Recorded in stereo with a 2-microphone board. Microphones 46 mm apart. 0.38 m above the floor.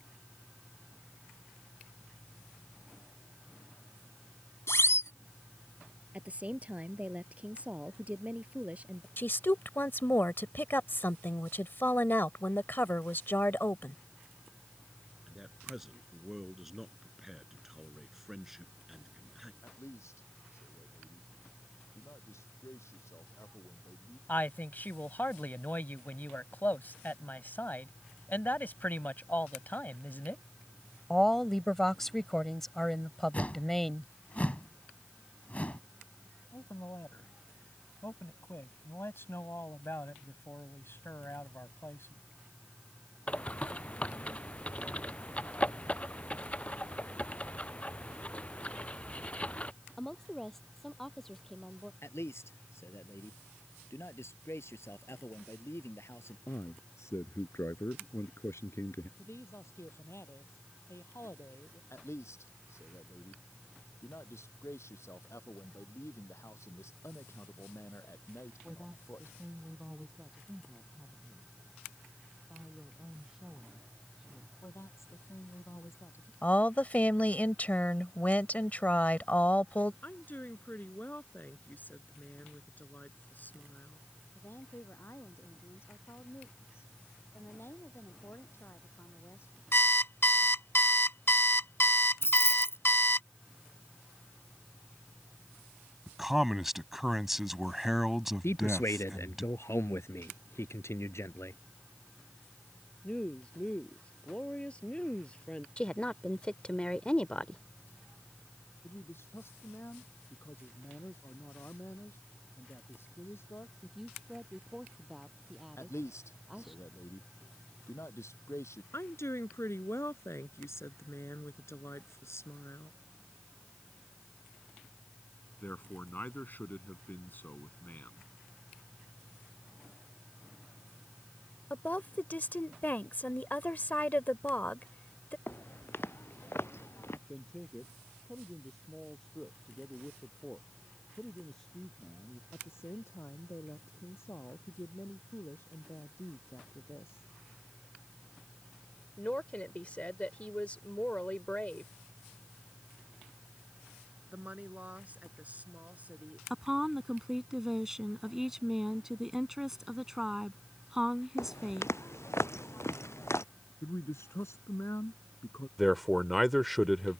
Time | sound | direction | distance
4.7 | a siren | 70° left (ahead or behind) | ?
6.1 | a woman speaking | 30° right (ahead or behind) | ?
9.2 | a woman speaking | 50° left (ahead or behind) | ?
15.3 | a man speaking | 5° right (ahead or behind) | ?
19.6 | a man speaking | 85° left | ?
24.3 | a woman speaking | 40° left (ahead or behind) | ?
31.1 | a woman speaking | 5° left (ahead or behind) | ?
33.3 | a whoosh | 35° left (ahead or behind) | ?
36.5 | a man speaking | 60° left (ahead or behind) | ?
43.3 | a bird | 30° left (ahead or behind) | ?
50.0 | a woman speaking | 5° left (ahead or behind) | ?
52.0 | a man speaking | 70° left (ahead or behind) | ?
56.5 | a man speaking | 80° left | ?
59.2 | a man speaking | 80° left | ?
61.9 | a man speaking | 80° left | ?
68.6 | a woman speaking | 15° right (ahead or behind) | ?
74.6 | a woman speaking | 80° left | ?
76.4 | a woman speaking | 35° left (ahead or behind) | ?
80.0 | a woman speaking | 40° left (ahead or behind) | ?
84.3 | a woman speaking | 60° left (ahead or behind) | ?
89.7 | an alarm clock | 60° left (ahead or behind) | ?
92.2 | keys jangling | 60° left (ahead or behind) | ?
96.1 | a man speaking | 5° right (ahead or behind) | ?
98.4 | a man speaking | 75° left (ahead or behind) | ?
103.0 | a woman speaking | 25° left (ahead or behind) | ?
105.8 | a woman speaking | 20° left (ahead or behind) | ?
108.8 | a man speaking | 60° left (ahead or behind) | ?
113.8 | a woman speaking | 5° right (ahead or behind) | ?
115.8 | a man speaking | 80° left | ?
118.9 | a woman speaking | 75° left (ahead or behind) | ?
125.6 | a man speaking | 40° left (ahead or behind) | ?
131.7 | a woman speaking | 40° left (ahead or behind) | ?
135.5 | footsteps | 50° left (ahead or behind) | ?
137.3 | a man speaking | 5° left (ahead or behind) | ?
142.5 | a woman speaking | 60° left (ahead or behind) | ?
149.2 | a woman speaking | 30° left (ahead or behind) | ?
154.3 | a woman speaking | 35° right (ahead or behind) | ?
156.5 | a woman speaking | 10° right (ahead or behind) | ?
161.4 | footsteps | 80° left | ?
163.8 | a man speaking | 75° left (ahead or behind) | ?
165.8 | a man speaking | centre (ahead or behind) | ?